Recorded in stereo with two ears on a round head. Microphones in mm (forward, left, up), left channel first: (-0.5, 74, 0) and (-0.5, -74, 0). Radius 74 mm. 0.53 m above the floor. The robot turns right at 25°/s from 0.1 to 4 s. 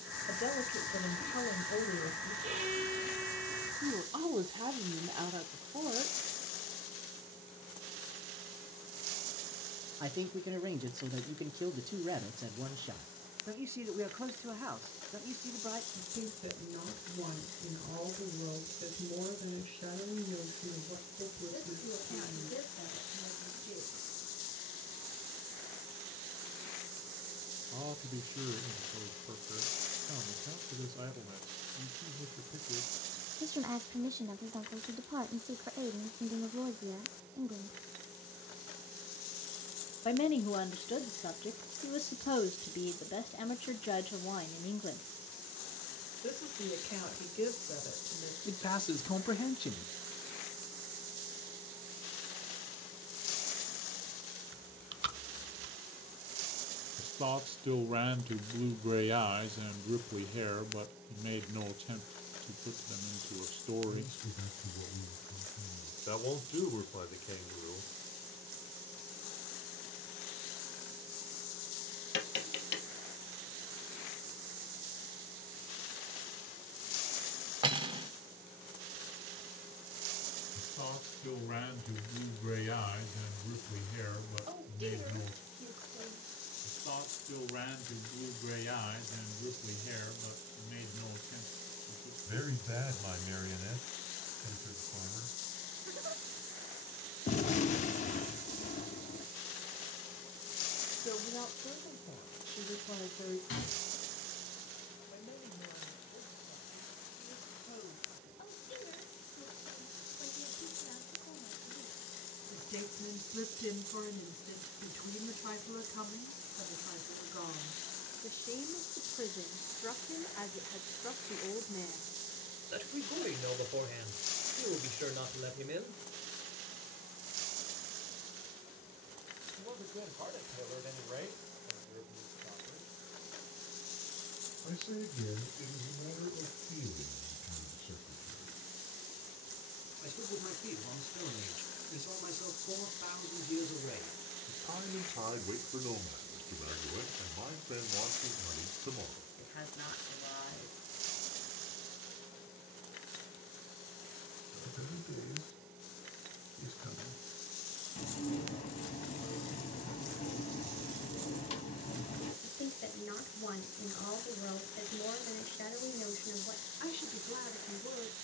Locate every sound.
0.3 s a woman speaking: 45° left, 1.9 m; by 2.3 s 100° left, 1.9 m
2.4 s a violin: 130° right, 1.3 m; by 3.7 s 100° right, 1.3 m
3.8 s a woman speaking: 30° right (ahead or behind), 1.2 m
10.0 s a man speaking: 25° right (ahead or behind), 0.7 m
13.5 s a man speaking: 15° right (ahead or behind), 1.0 m
15.9 s a woman speaking: 35° right (ahead or behind), 3 m
21.5 s a woman speaking: 70° left (ahead or behind), 3.5 m
27.7 s a man speaking: 25° right (ahead or behind), 0.9 m
33.4 s a woman speaking: 20° right (ahead or behind), 0.7 m
40.0 s a woman speaking: 35° left (ahead or behind), 0.9 m
46.2 s a woman speaking: 50° left (ahead or behind), 2 m
48.5 s a man speaking: 30° left (ahead or behind), 0.8 m
54.5 s chewing: 70° right (ahead or behind), 0.8 m
57.0 s a man speaking: 35° right (ahead or behind), 0.7 m
63.9 s a man speaking: 55° left (ahead or behind), 5 m
66.1 s a man speaking: 35° left (ahead or behind), 1.7 m
72.1 s tapping: 70° left (ahead or behind), 3 m
77.6 s cutlery clinking: 30° right (ahead or behind), 0.6 m
80.5 s a man speaking: 65° left (ahead or behind), 4.5 m
84.5 s a woman speaking: 35° right (ahead or behind), 2 m
86.6 s a man speaking: 60° left (ahead or behind), 3.5 m
92.3 s a man speaking: 15° right (ahead or behind), 3 m
95.8 s a giggle: 75° right (ahead or behind), 0.7 m
97.3 s a gunshot: 45° left (ahead or behind), 0.6 m
101.0 s a woman speaking: 30° left (ahead or behind), 2 m
103.5 s a gunshot: 75° left (ahead or behind), 5 m
105.1 s a woman speaking: 45° left (ahead or behind), 3 m
108.4 s a woman speaking: 45° left (ahead or behind), 4 m
112.5 s a woman speaking: 75° left (ahead or behind), 6.5 m
118.2 s a woman speaking: 15° left (ahead or behind), 1.3 m
122.7 s a man speaking: 55° right (ahead or behind), 1.7 m
129.6 s a man speaking: 25° right (ahead or behind), 2.5 m
134.6 s a man speaking: 60° left (ahead or behind), 2.5 m
140.0 s a man speaking: 50° left (ahead or behind), 4.5 m
144.6 s a man speaking: 35° right (ahead or behind), 1.7 m
149.4 s a woman speaking: 70° left (ahead or behind), 4.5 m
154.5 s a man speaking: 80° left, 6 m
158.0 s dishes clattering: 40° left (ahead or behind), 3 m
162.4 s a woman speaking: 70° left (ahead or behind), 2.5 m
166.8 s a woman speaking: 65° left (ahead or behind), 4.5 m